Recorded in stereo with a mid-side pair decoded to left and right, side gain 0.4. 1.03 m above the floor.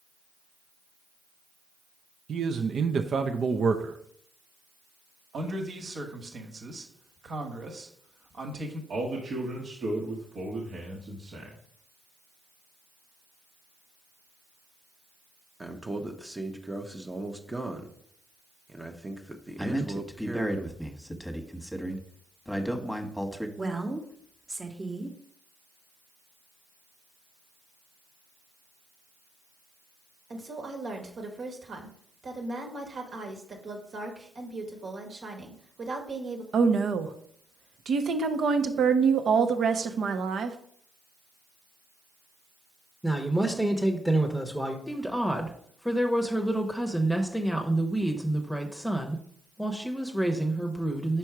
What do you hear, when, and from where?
2.3 s a man speaking: 55° right, 0.6 m
5.3 s a man speaking: 55° right, 1.7 m
8.9 s a man speaking: 60° right, 1.4 m
15.6 s a man speaking: 15° right, 0.9 m
19.6 s a man speaking: 5° left, 1.3 m
23.6 s a woman speaking: 30° right, 1.4 m
30.3 s a woman speaking: 55° right, 1.7 m
36.5 s a woman speaking: 65° right, 0.9 m
43.0 s a man speaking: straight ahead, 1.0 m
44.9 s a woman speaking: 5° left, 1.0 m